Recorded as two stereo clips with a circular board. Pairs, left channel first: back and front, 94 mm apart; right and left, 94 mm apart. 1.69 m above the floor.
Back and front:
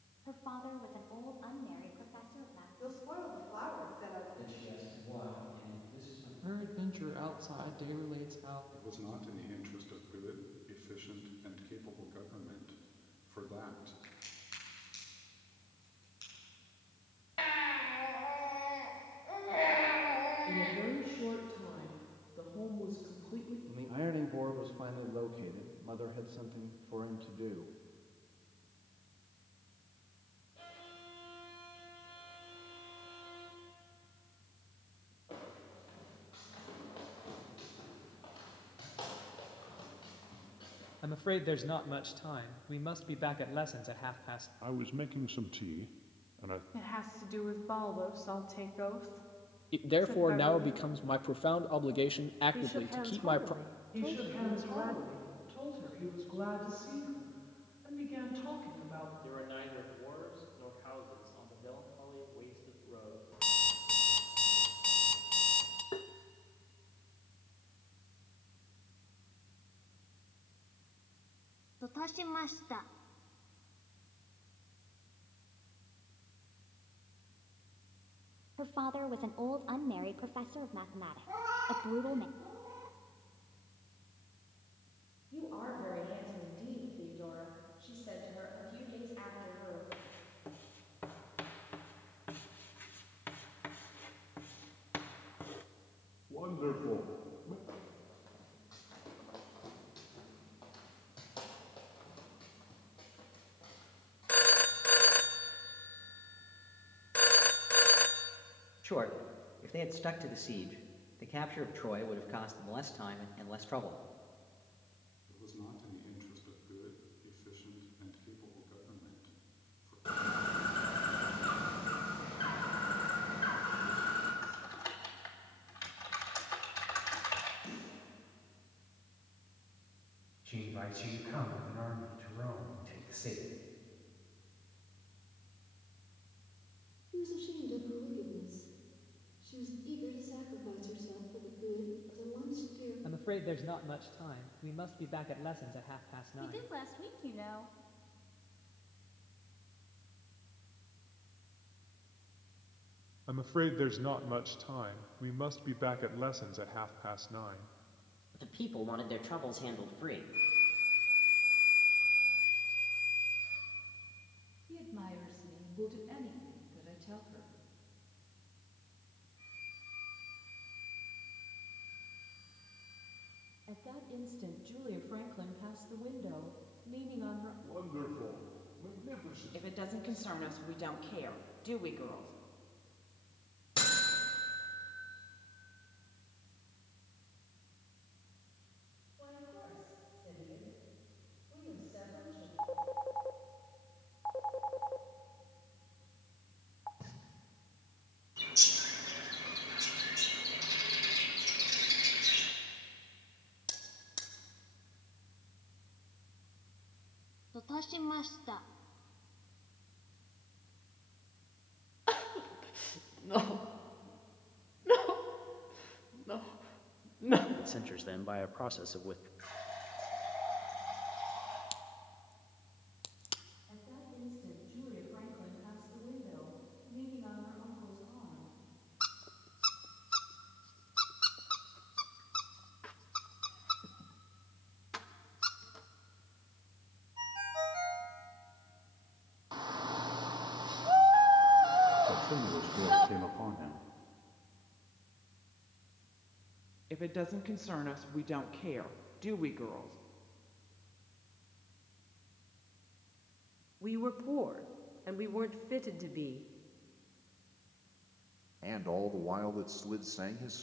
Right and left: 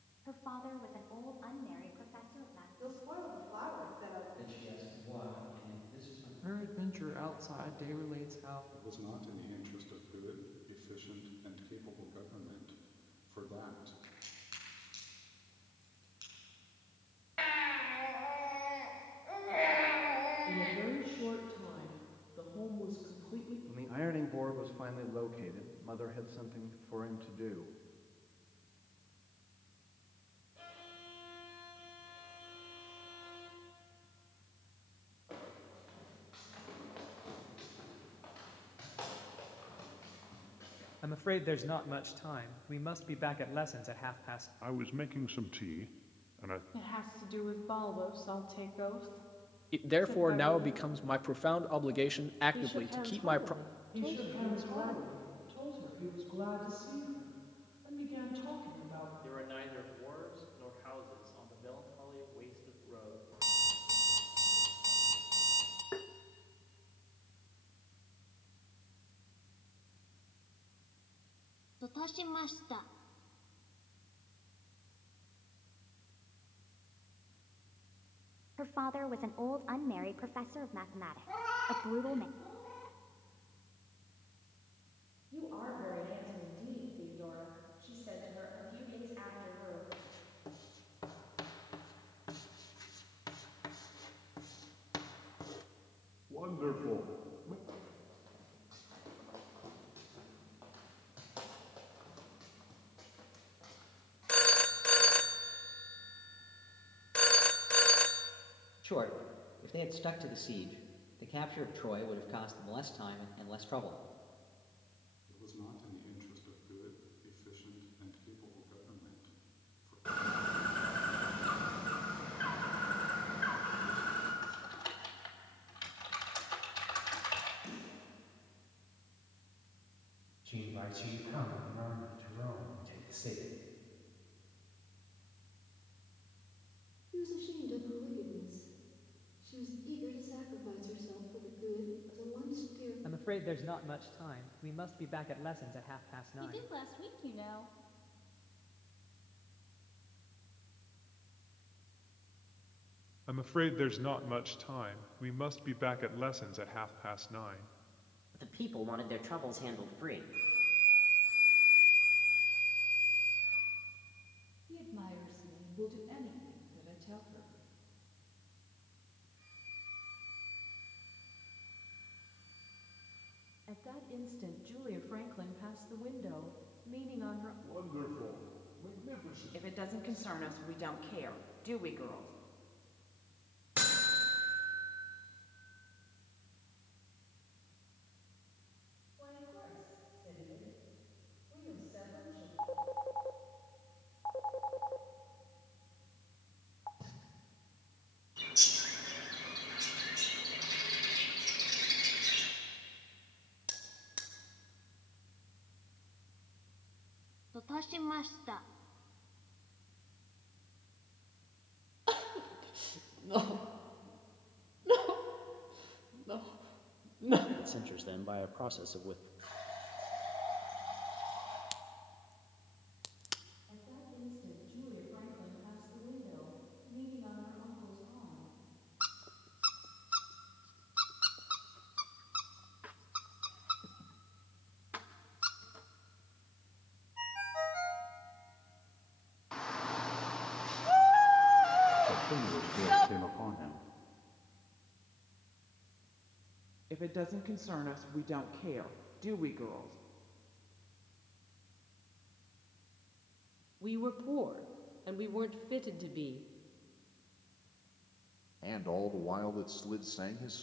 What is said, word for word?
Her father was an old unmarried professor of You'll math. spoil the flower instead of. Then she asks him why, and this time her adventure outside day relates how It was not in the interest of good, efficient, and capable government for that. In a very short time, the home was completely. When the ironing board was finally located, Mother had something for him to do. I'm afraid there's not much time. We must be back at lessons at half past. I was making some tea, and I. It has to do with Baldos, I'll take oath. It therefore now becomes my profound obligation actively to keep my pro- He shook hands heartily, told her he was glad to see her, and began talking about. There are neither wharves nor houses on the melancholy waste of road. Her father was an old unmarried professor of mathematics, a brutal man. You are very handsome indeed, Theodora, she said to her a few days after her. Wonderful. Short, if they had stuck to the siege, the capture of Troy would have cost them less time and less trouble. It was not in the interest of good, efficient, and capable government for. She invites you to come with an army to Rome and take the city. He was ashamed of her wickedness. She was eager to sacrifice herself for the good of the once dear. I'm afraid there's not much time. We must be back at lessons at half past nine. We did last week, you know. I'm afraid there's not much time. We must be back at lessons at half past nine. But the people wanted their troubles handled free. He admires me and will do anything that I tell her. At that instant, Julia Franklin passed the window, leaning on her. Wonderful. Magnificent. If it doesn't concern us, we don't care. Do we, girls? Why, of course, said Edith. We have several children. No. No. No. No. It censures them by a process of with. At that instant, Julia Franklin passed the window, leaning on her uncle's arm. Continuous dread came upon him. If it doesn't concern us, we don't care. Do we, girls? We were poor, and we weren't fitted to be. And all the while that Slid sang his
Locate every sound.
0.2 s a woman speaking: 155° right, 2.5 m; by 2.7 s 160° right, 4 m
2.8 s a woman speaking: 135° left, 6 m
4.4 s a man speaking: 170° right, 6.5 m
6.4 s a woman speaking: 25° left, 2 m
8.7 s a man speaking: 75° left, 4.5 m
14.0 s a crack: 135° left, 7 m
17.4 s a baby crying: 165° right, 3.5 m
20.5 s a woman speaking: 160° right, 3 m
23.7 s a man speaking: 20° left, 1.6 m
30.6 s a violin: 165° left, 6.5 m
35.3 s footsteps: 175° left, 8.5 m; by 40.9 s 150° right, 9 m
41.0 s a man speaking: 150° right, 0.9 m
44.6 s a man speaking: 15° left, 0.6 m
46.7 s a woman speaking: 120° right, 1.7 m
49.7 s a man speaking: straight behind, 0.6 m
52.5 s a woman speaking: 55° left, 1.1 m
53.9 s a woman speaking: 100° left, 9 m
59.2 s a man speaking: 175° right, 3.5 m
63.3 s an alarm clock: 105° left, 1.0 m
65.9 s tapping: 155° right, 0.5 m
71.8 s a woman speaking: 115° right, 0.6 m
78.6 s a woman speaking: 25° left, 0.7 m
81.3 s a cat meowing: 10° right, 1.2 m
85.3 s a woman speaking: 145° left, 4.5 m
89.9 s writing: 115° right, 0.8 m
96.3 s a man speaking: 155° left, 2 m
97.7 s footsteps: 125° left, 3.5 m; by 105.1 s 170° right, 5.5 m
104.3 s a phone ringing: 145° right, 0.6 m
108.8 s a man speaking: 115° right, 1.4 m
115.3 s a man speaking: 140° right, 4 m
120.0 s a bird: 165° right, 4.5 m
124.4 s typing on a keyboard: 130° right, 2 m
127.6 s a snare drum: 170° left, 9.5 m
130.4 s a man speaking: 105° left, 7 m
137.1 s a woman speaking: 160° right, 5.5 m
143.0 s a man speaking: 165° right, 0.7 m
146.4 s a woman speaking: 115° right, 1.7 m
153.3 s a man speaking: 10° left, 0.7 m
158.3 s a man speaking: 150° left, 1.7 m
160.3 s a flute: 155° right, 3 m
164.7 s a woman speaking: 75° left, 2.5 m
169.4 s a flute: 145° left, 8 m
173.7 s a woman speaking: 20° left, 1.6 m
177.6 s a man speaking: 65° left, 3.5 m
179.5 s a woman speaking: 160° right, 2 m
183.8 s a buzzer: 160° left, 5 m
189.2 s a woman speaking: 160° right, 8.5 m
192.6 s a phone ringing: 120° right, 0.8 m
197.0 s a pop: 70° left, 4 m
198.4 s a bird: 50° left, 3.5 m
203.7 s a bell: 160° left, 1.9 m
207.5 s a woman speaking: 160° left, 0.7 m
212.1 s crying: 105° left, 1.0 m
217.6 s a man speaking: 100° left, 0.8 m
219.4 s a running tap: 100° left, 7.5 m
221.7 s a crack: straight behind, 0.5 m
223.7 s a woman speaking: 130° left, 7.5 m
229.0 s a squeak: 125° left, 0.5 m
234.9 s keys jangling: 85° left, 0.9 m
237.2 s a ringtone: 20° left, 1.4 m
239.5 s a shout: 10° right, 0.7 m
242.1 s a man speaking: 30° right, 1.1 m
246.9 s a woman speaking: 85° left, 0.7 m
253.8 s a woman speaking: 60° left, 1.0 m
258.6 s a man speaking: 50° right, 0.9 m